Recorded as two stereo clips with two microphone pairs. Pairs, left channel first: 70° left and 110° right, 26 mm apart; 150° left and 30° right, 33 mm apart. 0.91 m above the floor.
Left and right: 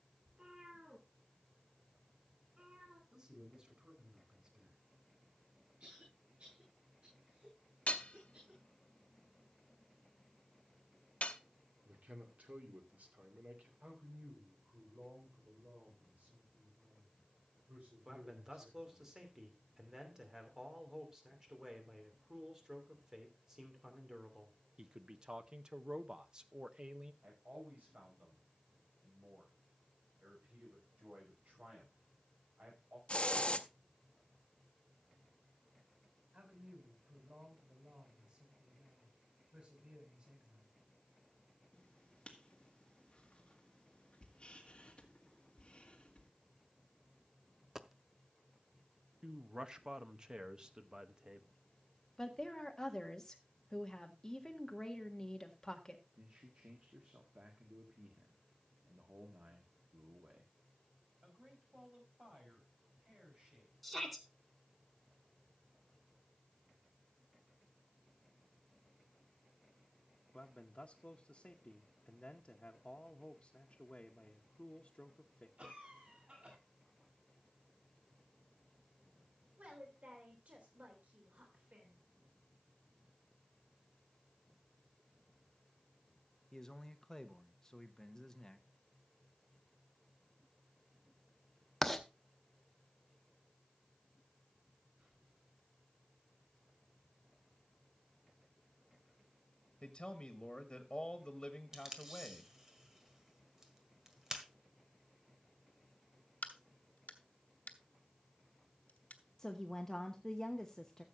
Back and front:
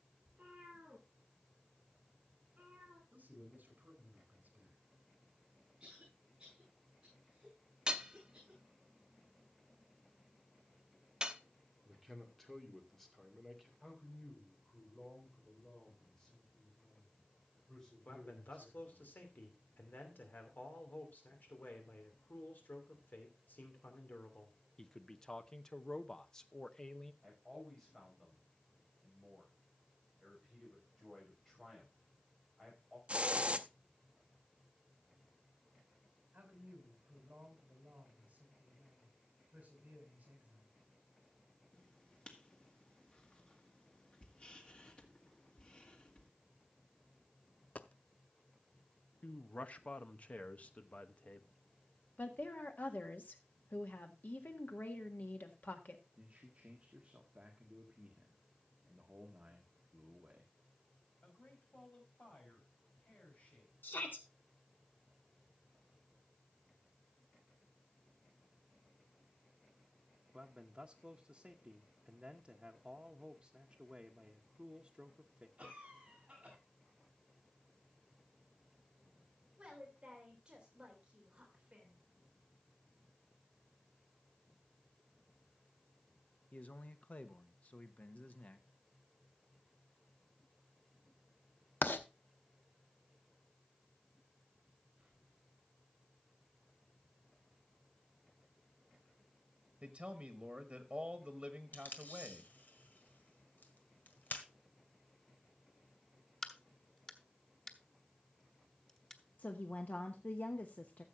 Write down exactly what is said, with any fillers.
Let's see what Mister Perkins comes back. I cannot tell you at this time, and I can. How can you, who long for the long and simple life, persevere? Who have been thus close to safety, and then to have all hope snatched away by a cruel stroke of fate, seemed unendurable. He could be talking to robots or alien. I've always found them, and more. I repeated with joy, with triumph. I have always. How can you, who long for the long and simple life, persevere in sanctity? Two rush-bottom chairs stood by the table. But there are others who have even greater need of pocket. Then she changed herself back into a peahen, and the whole nine flew away. A great ball of fire, pear-shaped. Shut! Who have been thus close to safety, and then to have all hope snatched away by a cruel stroke of fate. Well, if that ain't just like you, Huck Finn. He is only a Claiborne, so he bends his neck. They tell me, Lord, that all the living pass away. So he went on to the youngest sister.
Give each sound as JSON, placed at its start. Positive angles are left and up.
{"t": 0.2, "sound": "a cat meowing", "azimuth_deg": -60, "distance_m": 8.0}
{"t": 3.1, "sound": "a man speaking", "azimuth_deg": -55, "distance_m": 4.0}
{"t": 5.8, "sound": "a cough", "azimuth_deg": -95, "distance_m": 7.5}
{"t": 7.9, "sound": "hammering", "azimuth_deg": 35, "distance_m": 0.7}
{"t": 11.8, "sound": "a man speaking", "azimuth_deg": -120, "distance_m": 2.0}
{"t": 13.8, "sound": "a man speaking", "azimuth_deg": -130, "distance_m": 4.0}
{"t": 18.1, "sound": "a man speaking", "azimuth_deg": 180, "distance_m": 2.5}
{"t": 24.8, "sound": "a man speaking", "azimuth_deg": -145, "distance_m": 0.7}
{"t": 27.2, "sound": "a man speaking", "azimuth_deg": -125, "distance_m": 6.0}
{"t": 33.1, "sound": "a hiss", "azimuth_deg": 25, "distance_m": 0.6}
{"t": 36.3, "sound": "a man speaking", "azimuth_deg": -70, "distance_m": 5.0}
{"t": 41.7, "sound": "writing", "azimuth_deg": 105, "distance_m": 1.5}
{"t": 47.8, "sound": "a dropped coin", "azimuth_deg": 180, "distance_m": 0.5}
{"t": 49.2, "sound": "a man speaking", "azimuth_deg": -170, "distance_m": 0.9}
{"t": 52.2, "sound": "a woman speaking", "azimuth_deg": 135, "distance_m": 1.6}
{"t": 56.2, "sound": "a man speaking", "azimuth_deg": -80, "distance_m": 1.6}
{"t": 61.2, "sound": "a man speaking", "azimuth_deg": -165, "distance_m": 4.5}
{"t": 63.8, "sound": "a shout", "azimuth_deg": 160, "distance_m": 2.0}
{"t": 70.3, "sound": "a man speaking", "azimuth_deg": 35, "distance_m": 0.8}
{"t": 75.6, "sound": "a cough", "azimuth_deg": -85, "distance_m": 7.5}
{"t": 79.6, "sound": "a woman speaking", "azimuth_deg": -90, "distance_m": 3.5}
{"t": 86.5, "sound": "a man speaking", "azimuth_deg": 130, "distance_m": 0.9}
{"t": 91.8, "sound": "writing", "azimuth_deg": 150, "distance_m": 0.8}
{"t": 95.0, "sound": "whispering", "azimuth_deg": -110, "distance_m": 7.0}
{"t": 99.8, "sound": "a man speaking", "azimuth_deg": 20, "distance_m": 1.1}
{"t": 101.7, "sound": "tape being pulled", "azimuth_deg": 180, "distance_m": 1.5}
{"t": 106.4, "sound": "a crack", "azimuth_deg": 80, "distance_m": 1.2}
{"t": 109.4, "sound": "a woman speaking", "azimuth_deg": 135, "distance_m": 0.9}